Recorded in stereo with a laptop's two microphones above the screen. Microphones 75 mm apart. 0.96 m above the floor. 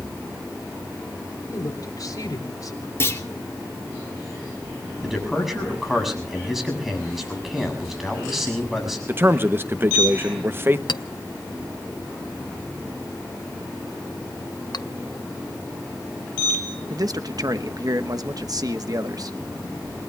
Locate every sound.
1.5 s a woman speaking: 55° left (ahead or behind), 3 m
3.0 s a clunk: 35° left (ahead or behind), 2.5 m
5.0 s a man speaking: 5° right (ahead or behind), 7 m
9.1 s a man speaking: 30° right (ahead or behind), 0.7 m
10.9 s a clink: 70° left (ahead or behind), 0.5 m
16.9 s a man speaking: 55° right (ahead or behind), 1.0 m